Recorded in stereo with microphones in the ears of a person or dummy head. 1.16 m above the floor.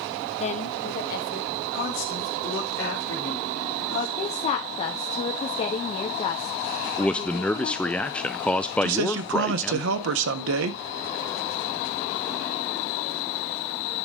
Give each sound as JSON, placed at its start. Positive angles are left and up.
{"t": 0.4, "sound": "a woman speaking", "side_deg": 40, "distance_m": 0.7}
{"t": 1.7, "sound": "a woman speaking", "side_deg": 60, "distance_m": 2.5}
{"t": 4.2, "sound": "a woman speaking", "side_deg": 40, "distance_m": 1.1}
{"t": 7.0, "sound": "a man speaking", "side_deg": 10, "distance_m": 0.5}
{"t": 8.8, "sound": "a man speaking", "side_deg": -80, "distance_m": 1.2}